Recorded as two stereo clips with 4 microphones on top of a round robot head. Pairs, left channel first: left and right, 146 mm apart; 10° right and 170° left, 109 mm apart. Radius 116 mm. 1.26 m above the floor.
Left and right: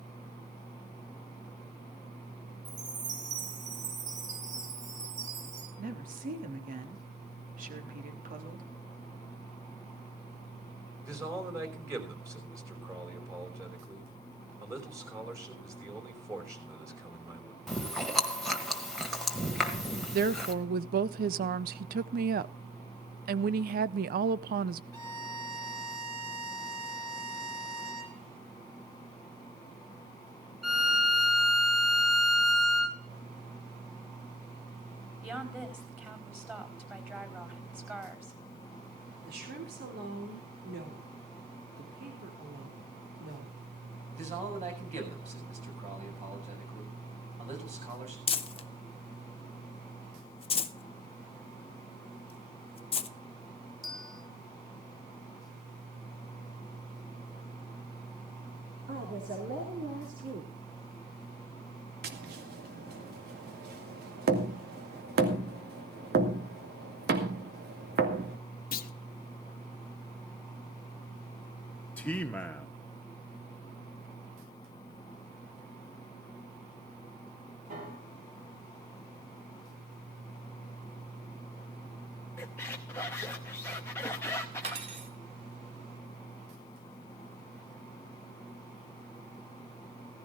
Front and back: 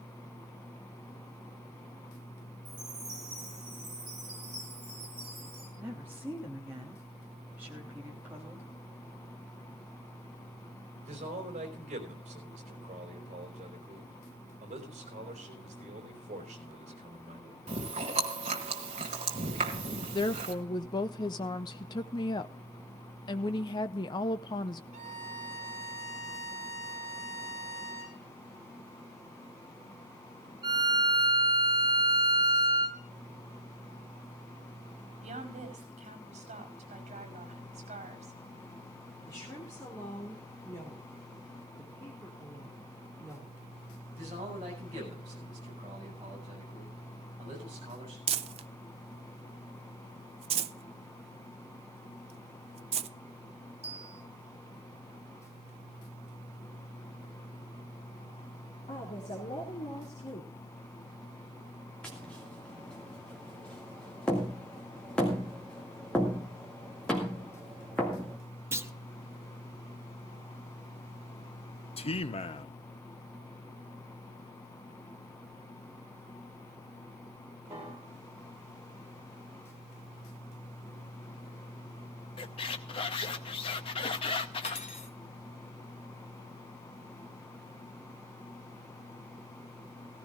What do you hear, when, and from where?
2.6 s a chime: 125° right, 4 m
5.8 s a woman speaking: 115° right, 3.5 m
11.0 s a man speaking: 160° right, 5.5 m
17.7 s chewing: straight behind, 1.5 m
20.1 s a woman speaking: 65° right, 0.5 m
24.9 s a violin: 155° right, 4 m
30.6 s a violin: straight behind, 1.0 m
35.2 s a woman speaking: 170° right, 4.5 m
39.2 s a woman speaking: 80° right, 3.5 m
44.1 s a man speaking: 130° right, 7 m
48.3 s crumpling: 145° left, 0.6 m
53.8 s a bell: straight behind, 1.9 m
58.9 s a woman speaking: 50° right, 3.5 m
62.0 s tapping: 95° right, 2 m
68.7 s a clunk: 100° left, 1.0 m
72.0 s a man speaking: 10° left, 1.2 m
77.7 s a piano: 120° right, 6 m
82.4 s a squeak: 15° left, 0.7 m
84.6 s cutlery clinking: 35° right, 0.6 m